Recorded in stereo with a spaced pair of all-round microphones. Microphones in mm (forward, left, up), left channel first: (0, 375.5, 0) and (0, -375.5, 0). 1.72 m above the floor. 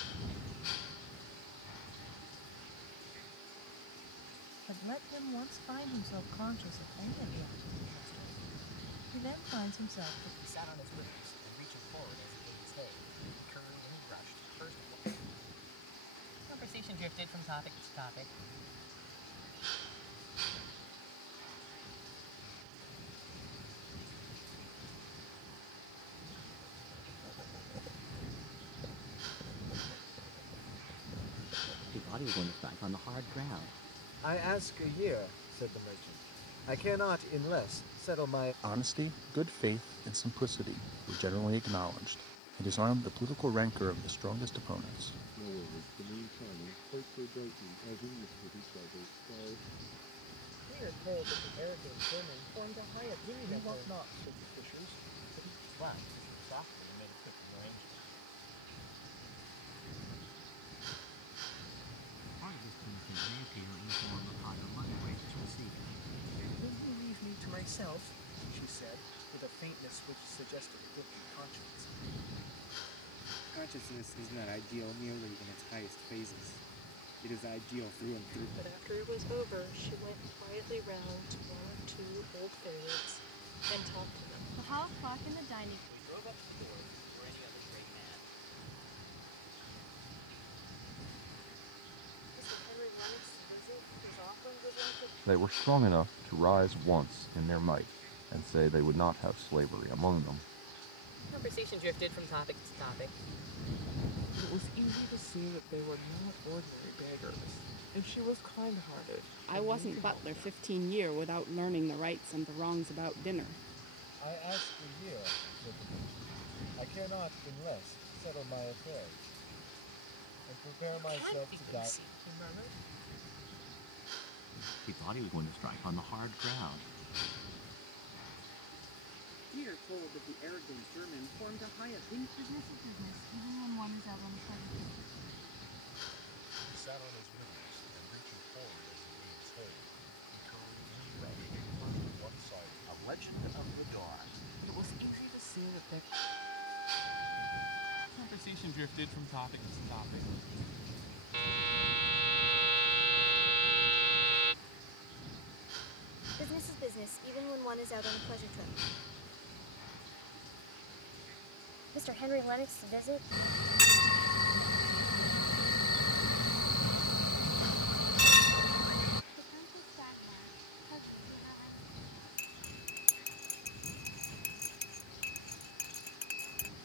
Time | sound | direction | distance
4.7 | a woman speaking | 35° left (ahead or behind) | ?
10.4 | a man speaking | 85° left | ?
15.1 | a snare drum | 15° left (ahead or behind) | ?
16.5 | a man speaking | 40° right (ahead or behind) | ?
26.6 | writing | 5° right (ahead or behind) | ?
31.9 | a man speaking | 5° right (ahead or behind) | ?
34.2 | a man speaking | 65° left (ahead or behind) | ?
38.6 | a man speaking | 5° right (ahead or behind) | ?
45.4 | a man speaking | 10° left (ahead or behind) | ?
50.7 | a woman speaking | 10° right (ahead or behind) | ?
53.5 | a man speaking | 50° right (ahead or behind) | ?
55.8 | a man speaking | 65° left (ahead or behind) | ?
62.4 | a man speaking | 25° left (ahead or behind) | ?
66.6 | a man speaking | 50° left (ahead or behind) | ?
73.5 | a man speaking | 15° left (ahead or behind) | ?
78.6 | a woman speaking | 60° left (ahead or behind) | ?
84.6 | a woman speaking | 30° right (ahead or behind) | ?
85.9 | a man speaking | 50° left (ahead or behind) | ?
92.4 | a woman speaking | 40° right (ahead or behind) | ?
95.3 | a man speaking | 40° right (ahead or behind) | ?
101.3 | a man speaking | 50° right (ahead or behind) | ?
104.4 | a woman speaking | 70° left (ahead or behind) | ?
109.5 | a woman speaking | 10° right (ahead or behind) | ?
114.2 | a man speaking | 10° left (ahead or behind) | ?
120.9 | a woman speaking | 40° right (ahead or behind) | ?
124.9 | a man speaking | 25° left (ahead or behind) | ?
129.5 | a woman speaking | 15° left (ahead or behind) | ?
132.4 | a woman speaking | 30° right (ahead or behind) | ?
136.7 | a man speaking | 65° right (ahead or behind) | ?
142.9 | a man speaking | 40° right (ahead or behind) | ?
144.6 | a woman speaking | 80° right | ?
146.1 | a trumpet | 30° left (ahead or behind) | ?
148.2 | a man speaking | 35° left (ahead or behind) | ?
151.3 | a buzzer | 55° right (ahead or behind) | ?
156.4 | a woman speaking | 60° left (ahead or behind) | ?
161.9 | a woman speaking | 40° right (ahead or behind) | ?
163.3 | a bell | 25° left (ahead or behind) | ?
169.4 | a woman speaking | 80° right | ?
172.4 | cutlery clinking | 35° left (ahead or behind) | ?